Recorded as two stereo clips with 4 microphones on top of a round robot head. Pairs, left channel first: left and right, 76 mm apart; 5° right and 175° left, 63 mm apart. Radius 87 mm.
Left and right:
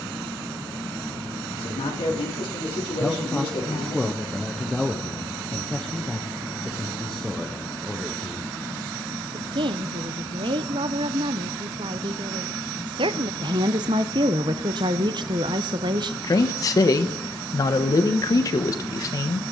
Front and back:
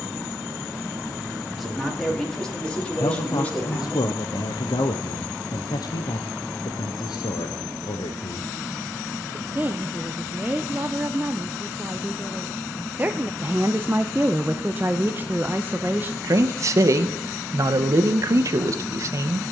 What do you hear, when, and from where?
1.5 s a man speaking: 85° left, 3.5 m; by 4.0 s 60° left, 5 m
3.0 s a man speaking: 5° left, 0.9 m
9.3 s a woman speaking: 110° right, 0.6 m
13.4 s a woman speaking: 115° right, 0.5 m
16.2 s a man speaking: 135° left, 1.1 m